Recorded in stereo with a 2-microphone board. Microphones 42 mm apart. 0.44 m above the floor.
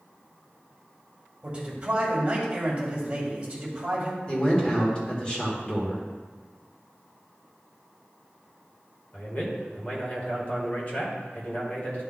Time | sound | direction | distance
1.4 | a man speaking | 30° right (ahead or behind) | 1.8 m
4.3 | a man speaking | 25° left (ahead or behind) | 1.5 m
9.1 | a man speaking | 40° left (ahead or behind) | 1.9 m